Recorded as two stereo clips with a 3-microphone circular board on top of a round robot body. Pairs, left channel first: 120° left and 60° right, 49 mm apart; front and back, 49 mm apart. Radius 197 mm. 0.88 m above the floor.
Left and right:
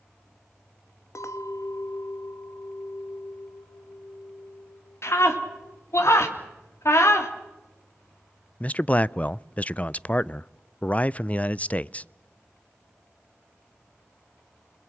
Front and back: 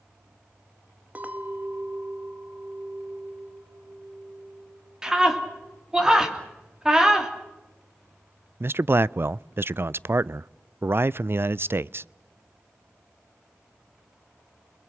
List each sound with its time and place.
1.1 s a clink: 120° left, 1.2 m
5.0 s a scream: 105° left, 3 m
8.6 s a man speaking: 170° left, 0.5 m